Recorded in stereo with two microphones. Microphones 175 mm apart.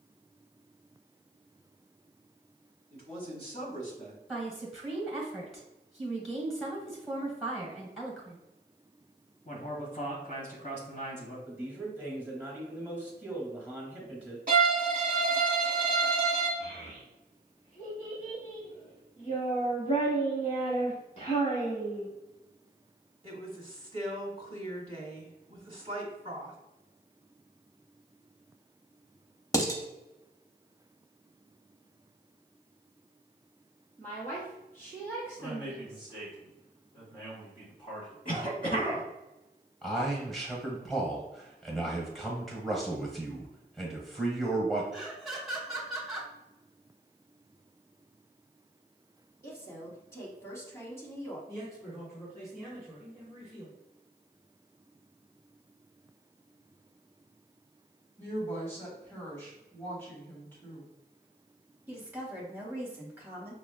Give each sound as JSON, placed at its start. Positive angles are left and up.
{"t": 2.9, "sound": "a man speaking", "side_deg": 30, "distance_m": 2.0}
{"t": 4.3, "sound": "a woman speaking", "side_deg": 0, "distance_m": 1.1}
{"t": 9.4, "sound": "a man speaking", "side_deg": 45, "distance_m": 1.6}
{"t": 11.5, "sound": "a man speaking", "side_deg": -10, "distance_m": 1.5}
{"t": 14.5, "sound": "a violin", "side_deg": -50, "distance_m": 0.8}
{"t": 16.6, "sound": "a child speaking", "side_deg": 35, "distance_m": 0.7}
{"t": 23.2, "sound": "a woman speaking", "side_deg": -35, "distance_m": 1.5}
{"t": 29.5, "sound": "dishes clattering", "side_deg": 20, "distance_m": 0.7}
{"t": 34.0, "sound": "a woman speaking", "side_deg": 15, "distance_m": 1.2}
{"t": 35.4, "sound": "a man speaking", "side_deg": 30, "distance_m": 1.6}
{"t": 38.2, "sound": "a cough", "side_deg": 50, "distance_m": 1.7}
{"t": 39.8, "sound": "a man speaking", "side_deg": 0, "distance_m": 1.0}
{"t": 44.9, "sound": "laughter", "side_deg": 0, "distance_m": 1.3}
{"t": 49.4, "sound": "a woman speaking", "side_deg": 15, "distance_m": 1.4}
{"t": 51.5, "sound": "a man speaking", "side_deg": 20, "distance_m": 1.8}
{"t": 58.2, "sound": "a woman speaking", "side_deg": 15, "distance_m": 1.3}
{"t": 61.9, "sound": "a woman speaking", "side_deg": -10, "distance_m": 1.2}